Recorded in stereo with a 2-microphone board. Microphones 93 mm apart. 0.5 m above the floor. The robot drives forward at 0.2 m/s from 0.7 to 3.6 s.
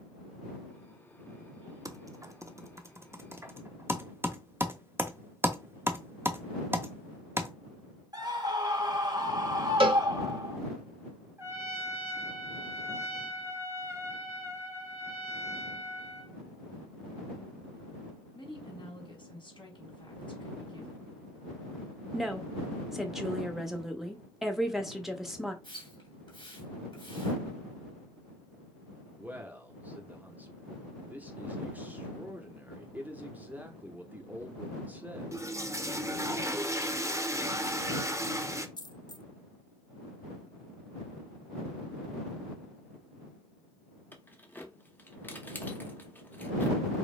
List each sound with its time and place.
1.9 s typing on a keyboard: 40° right (ahead or behind), 0.6 m; by 7.5 s 25° right (ahead or behind), 0.9 m
8.1 s a scream: 50° right (ahead or behind), 1.8 m
9.8 s a cowbell: 70° right (ahead or behind), 0.8 m
11.4 s a trumpet: 35° right (ahead or behind), 1.3 m
18.4 s a woman speaking: 60° left (ahead or behind), 2.5 m
22.1 s a woman speaking: 5° right (ahead or behind), 1.0 m
25.6 s a splash: 60° left (ahead or behind), 3 m
29.2 s a man speaking: 20° right (ahead or behind), 0.8 m
35.3 s a toilet flushing: 35° right (ahead or behind), 0.6 m
38.8 s a dropped coin: 55° left (ahead or behind), 0.5 m
44.1 s keys jangling: 20° left (ahead or behind), 0.9 m